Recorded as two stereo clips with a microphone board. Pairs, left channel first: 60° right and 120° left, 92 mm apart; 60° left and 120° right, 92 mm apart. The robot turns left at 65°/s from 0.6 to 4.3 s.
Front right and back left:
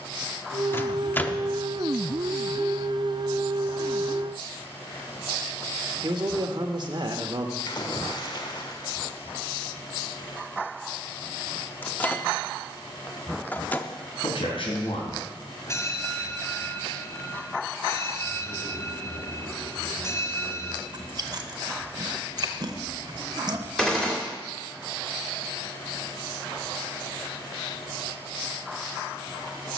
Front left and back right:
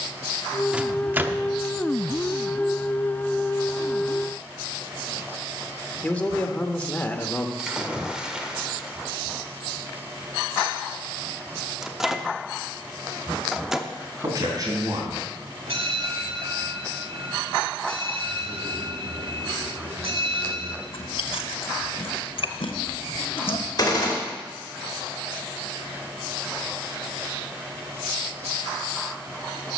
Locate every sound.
0.7 s a microwave: 60° right, 0.6 m; by 1.5 s 110° right, 0.6 m
6.0 s a man speaking: 130° left, 1.3 m
7.6 s a splash: 40° right, 1.3 m
11.8 s a microwave: 45° right, 0.8 m
14.2 s a man speaking: 75° right, 3.5 m
15.7 s a bell: 120° right, 1.5 m
20.9 s chewing: 75° left, 0.7 m
23.8 s a gunshot: 20° left, 2.5 m